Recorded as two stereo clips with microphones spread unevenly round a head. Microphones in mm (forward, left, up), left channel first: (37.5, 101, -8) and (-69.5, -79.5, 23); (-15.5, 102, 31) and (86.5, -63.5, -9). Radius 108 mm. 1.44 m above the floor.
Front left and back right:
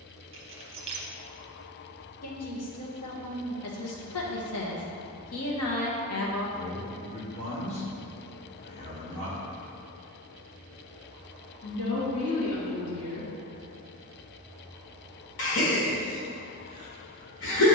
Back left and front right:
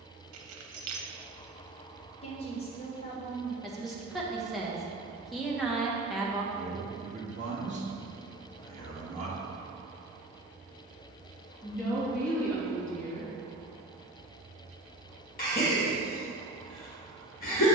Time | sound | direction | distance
0.3 | keys jangling | 65° right | 0.8 m
2.2 | a woman speaking | 60° left | 1.7 m
3.6 | a woman speaking | 35° left | 1.2 m
6.5 | a man speaking | 5° right | 2 m
11.6 | a woman speaking | 35° left | 2 m
15.4 | a gasp | 85° left | 1.4 m